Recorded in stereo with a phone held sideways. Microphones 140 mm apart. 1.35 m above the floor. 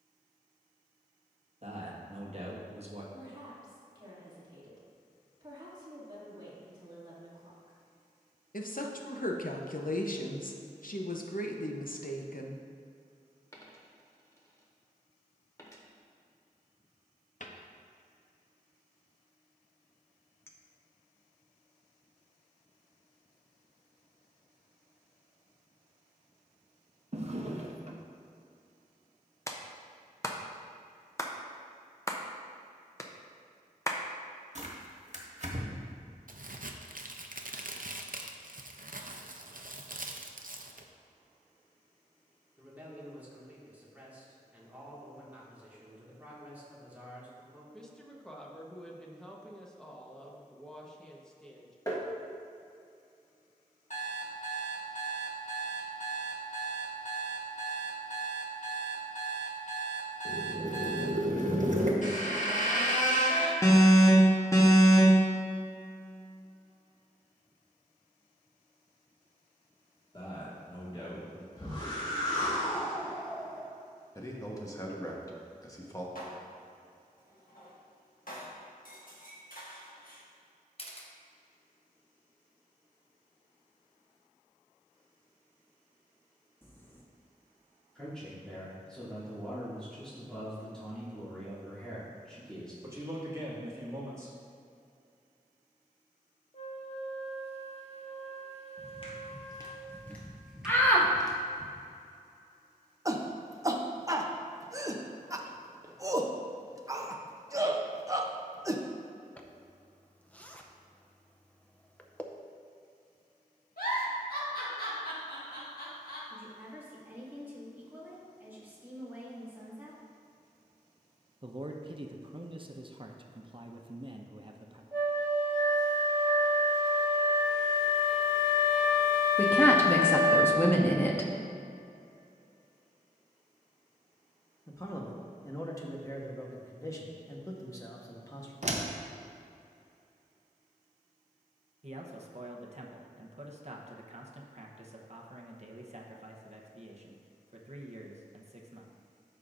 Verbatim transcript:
That, no doubt, was what. If such were her calculations, she was greatly mistaken. That, no doubt. Eddie held his head erect as he followed. Crouching there, so that the water was just above the tawny glory of her hair, she gazed. But she looked again in a few moments. The Lord pity the proneness of his heart to comply with men who have the power. We can't mix up those women in it. The Parliament, in order to repair their broken condition and put themselves in a posture. He also spoiled the temple and put a stop to the constant practice of offering a daily sacrifice of expiation for three years and six months.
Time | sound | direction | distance
1.6 | a man speaking | 45° right (ahead or behind) | 1.5 m
3.1 | a woman speaking | 30° right (ahead or behind) | 2.5 m
8.5 | a woman speaking | 70° left (ahead or behind) | 0.7 m
13.5 | a dropped coin | 20° left (ahead or behind) | 1.1 m
17.4 | a cupboard door | 60° left (ahead or behind) | 0.7 m
20.5 | a clink | 15° left (ahead or behind) | 0.7 m
27.1 | a drawer | 50° right (ahead or behind) | 0.8 m
29.5 | a clap | 20° left (ahead or behind) | 0.6 m
34.5 | tearing paper | 50° right (ahead or behind) | 1.2 m
36.3 | a crack | 70° right (ahead or behind) | 0.6 m
42.6 | a man speaking | 10° right (ahead or behind) | 1.8 m
47.7 | a woman speaking | 5° left (ahead or behind) | 1.0 m
51.9 | tapping | 20° left (ahead or behind) | 1.4 m
53.9 | an alarm clock | 55° left (ahead or behind) | 1.1 m
60.2 | boiling | 60° right (ahead or behind) | 1.0 m
62.0 | a squeak | 60° left (ahead or behind) | 1.4 m
63.6 | an alarm | 20° left (ahead or behind) | 1.1 m
70.1 | a man speaking | 35° left (ahead or behind) | 1.6 m
71.6 | a whoosh | 30° left (ahead or behind) | 1.9 m
74.2 | a man speaking | 25° left (ahead or behind) | 1.2 m
76.2 | dishes clattering | 75° left (ahead or behind) | 1.5 m
80.8 | a camera shutter | 40° left (ahead or behind) | 1.0 m
86.6 | crumpling | 15° left (ahead or behind) | 0.9 m
88.0 | a man speaking | 5° left (ahead or behind) | 2.5 m
92.8 | a man speaking | 20° right (ahead or behind) | 2 m
96.5 | a flute | 45° left (ahead or behind) | 0.7 m
98.8 | footsteps | 45° left (ahead or behind) | 2 m
100.7 | a shout | 15° left (ahead or behind) | 0.7 m
103.0 | a shout | 25° right (ahead or behind) | 0.7 m
109.4 | a zipper | 10° left (ahead or behind) | 0.5 m
113.8 | a giggle | 80° left | 1.9 m
116.3 | a woman speaking | 15° right (ahead or behind) | 2.0 m
121.4 | a man speaking | 35° right (ahead or behind) | 0.6 m
124.9 | a flute | 25° right (ahead or behind) | 1.8 m
129.4 | a woman speaking | 15° left (ahead or behind) | 0.9 m
134.7 | a man speaking | 20° left (ahead or behind) | 1.1 m
138.6 | a door slam | 55° right (ahead or behind) | 0.8 m
141.8 | a man speaking | 50° right (ahead or behind) | 0.9 m